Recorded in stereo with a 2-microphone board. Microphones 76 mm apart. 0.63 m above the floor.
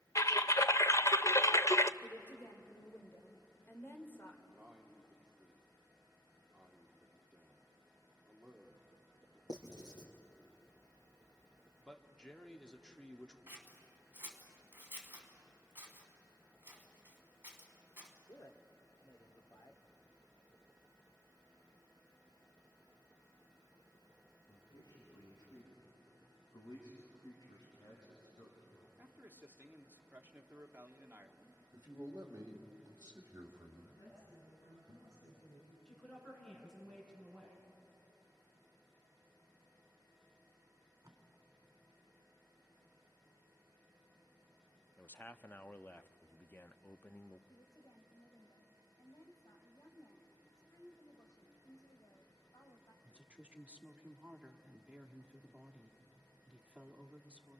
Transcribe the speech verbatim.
Jerry is a tree which... Good, Megan replied. After a sustained suppression of the rebellion in Ireland... If you will let me sit here for a minute. She put up her hands and waved him away. There was half an hour left as he began opening the... He looked again from the window, and then saw a young man turning from the bushes into the road, followed by... Sir Tristram smote him harder and bare him through the body, and he fell over his horse.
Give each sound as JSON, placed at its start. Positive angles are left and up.
{"t": 0.1, "sound": "typing on a keyboard", "side_deg": 45, "distance_m": 0.5}
{"t": 2.0, "sound": "a woman speaking", "side_deg": 30, "distance_m": 2.5}
{"t": 4.5, "sound": "a man speaking", "side_deg": -15, "distance_m": 1.5}
{"t": 9.5, "sound": "writing", "side_deg": 65, "distance_m": 3.5}
{"t": 11.8, "sound": "a man speaking", "side_deg": 10, "distance_m": 1.5}
{"t": 13.5, "sound": "scissors", "side_deg": -30, "distance_m": 3.5}
{"t": 18.3, "sound": "a man speaking", "side_deg": 60, "distance_m": 1.9}
{"t": 24.5, "sound": "a man speaking", "side_deg": 65, "distance_m": 6.0}
{"t": 29.0, "sound": "a man speaking", "side_deg": -25, "distance_m": 1.4}
{"t": 31.7, "sound": "a man speaking", "side_deg": -35, "distance_m": 2.0}
{"t": 34.0, "sound": "a woman speaking", "side_deg": 70, "distance_m": 8.5}
{"t": 35.9, "sound": "a woman speaking", "side_deg": 10, "distance_m": 7.5}
{"t": 41.0, "sound": "tape being pulled", "side_deg": -40, "distance_m": 3.0}
{"t": 45.0, "sound": "a man speaking", "side_deg": 25, "distance_m": 0.5}
{"t": 47.5, "sound": "a woman speaking", "side_deg": 55, "distance_m": 3.0}
{"t": 53.0, "sound": "a woman speaking", "side_deg": -15, "distance_m": 1.4}